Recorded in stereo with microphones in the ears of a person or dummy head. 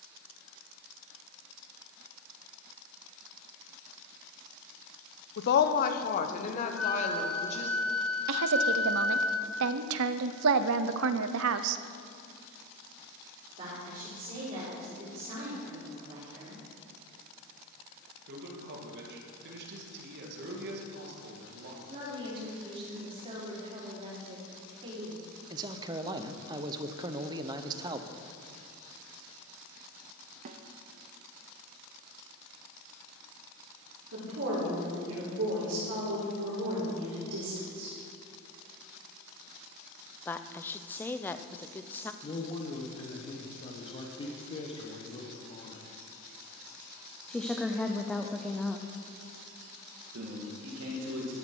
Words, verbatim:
With all my heart, and in that dialogue which is... I hesitated a moment, then turned and fled round the corner of the house. But I should say that was a good sign, Colonel Blackburn. Fyodor Pavlovich finished his tea as early as possible and locked. Lovely interpretation of the sober and troubled youngster, Hayden. In South Carolina, I was with Colonel Leonidas Talbot. The poor woman and her boys followed me forlornly at a distance. But I should say that was a good sign. No wonder Lieutenant Higginson's heart beat faster when he looked upon her. She shook her head without looking up. Soon he came to his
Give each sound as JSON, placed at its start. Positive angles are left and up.
{"t": 5.4, "sound": "a woman speaking", "side_deg": 60, "distance_m": 0.8}
{"t": 6.8, "sound": "a flute", "side_deg": 5, "distance_m": 2.5}
{"t": 8.3, "sound": "a woman speaking", "side_deg": -70, "distance_m": 0.6}
{"t": 13.6, "sound": "a woman speaking", "side_deg": -40, "distance_m": 4.0}
{"t": 18.3, "sound": "a man speaking", "side_deg": -60, "distance_m": 2.5}
{"t": 21.9, "sound": "a woman speaking", "side_deg": -30, "distance_m": 4.5}
{"t": 25.5, "sound": "a man speaking", "side_deg": -20, "distance_m": 0.7}
{"t": 30.4, "sound": "a snare drum", "side_deg": -40, "distance_m": 0.7}
{"t": 34.1, "sound": "a woman speaking", "side_deg": -70, "distance_m": 4.0}
{"t": 40.2, "sound": "a woman speaking", "side_deg": 10, "distance_m": 0.5}
{"t": 42.2, "sound": "a man speaking", "side_deg": 30, "distance_m": 1.0}
{"t": 47.3, "sound": "a woman speaking", "side_deg": 0, "distance_m": 0.5}
{"t": 50.1, "sound": "a man speaking", "side_deg": -75, "distance_m": 1.5}